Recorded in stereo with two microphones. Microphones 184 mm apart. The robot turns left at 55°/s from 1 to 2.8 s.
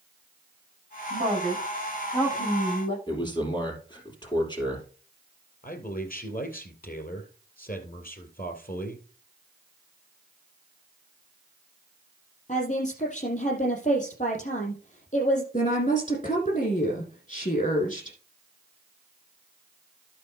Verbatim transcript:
Margaret, how can you let... It was the mark of torture. I believe she likes you, Taylor, said Mercer thoughtfully. As the inscription had been effaced by time, it was... Then I must accompany you, she urged.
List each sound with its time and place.
1.1 s a woman speaking: 145° right, 7.5 m; by 3.0 s 120° left, 7.5 m
3.1 s a man speaking: 25° left (ahead or behind), 3.5 m
5.6 s a man speaking: 55° left (ahead or behind), 2.5 m
12.5 s a woman speaking: 45° left (ahead or behind), 5.5 m
15.5 s a woman speaking: 45° left (ahead or behind), 4.5 m